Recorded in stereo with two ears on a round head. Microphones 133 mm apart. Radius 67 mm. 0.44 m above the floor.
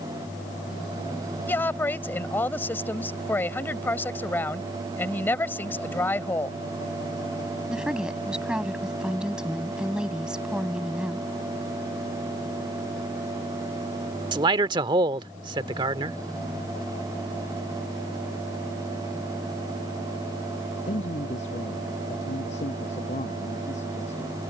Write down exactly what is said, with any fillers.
He operates in all the systems for a hundred parsecs around, and he never sinks a dry hole. The frigate was crowded with fine gentlemen and ladies pouring in and out. It's lighter to hold, said the gardener. Entering this way, I find the sink is a blank, he suggested.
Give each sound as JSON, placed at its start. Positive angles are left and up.
{"t": 1.5, "sound": "a woman speaking", "side_deg": 15}
{"t": 7.7, "sound": "a woman speaking", "side_deg": -5}
{"t": 14.3, "sound": "a man speaking", "side_deg": -30}
{"t": 20.9, "sound": "a man speaking", "side_deg": 45}